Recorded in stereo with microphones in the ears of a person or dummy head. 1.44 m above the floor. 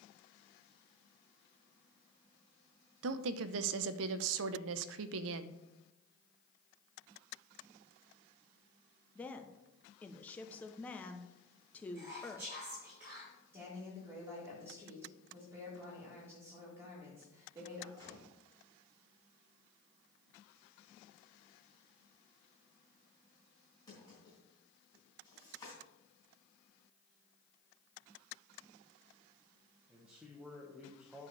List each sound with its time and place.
3.0 s a woman speaking: 70° right (ahead or behind), 0.7 m
9.2 s a woman speaking: 10° left (ahead or behind), 1.0 m
11.9 s whispering: 10° right (ahead or behind), 3.5 m
13.5 s a woman speaking: 15° right (ahead or behind), 4 m
18.0 s a gunshot: 15° left (ahead or behind), 5.5 m
23.9 s a drawer: 15° left (ahead or behind), 4 m
29.9 s a man speaking: 5° right (ahead or behind), 1.1 m